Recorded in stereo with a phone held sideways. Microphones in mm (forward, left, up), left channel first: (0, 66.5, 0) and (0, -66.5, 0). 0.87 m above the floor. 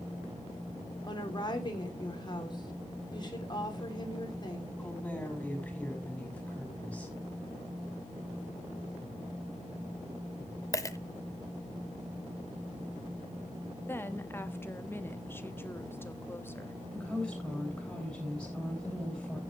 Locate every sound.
1.0 s a woman speaking: 35° left (ahead or behind), 2.5 m
4.8 s a woman speaking: 10° left (ahead or behind), 6.5 m
10.7 s a dropped coin: 25° left (ahead or behind), 0.7 m
13.9 s a woman speaking: 15° left (ahead or behind), 1.2 m
16.9 s a woman speaking: 5° left (ahead or behind), 7 m